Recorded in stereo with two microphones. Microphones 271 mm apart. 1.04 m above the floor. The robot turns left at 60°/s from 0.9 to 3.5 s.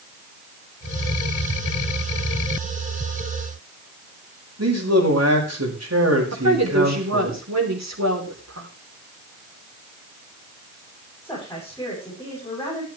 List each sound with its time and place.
4.6 s a man speaking: 65° right (ahead or behind), 5.5 m
6.3 s a woman speaking: 80° right, 3.5 m
11.2 s a woman speaking: 10° left (ahead or behind), 9 m